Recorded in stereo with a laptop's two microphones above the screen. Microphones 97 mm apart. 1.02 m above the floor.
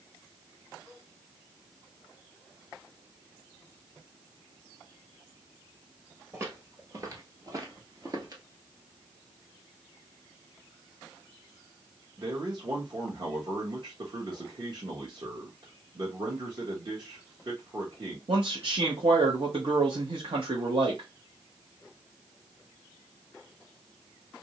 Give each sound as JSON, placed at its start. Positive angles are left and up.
{"t": 6.3, "sound": "footsteps", "side_deg": -30, "distance_m": 1.4}
{"t": 12.2, "sound": "a man speaking", "side_deg": -50, "distance_m": 1.1}
{"t": 18.3, "sound": "a man speaking", "side_deg": -70, "distance_m": 1.0}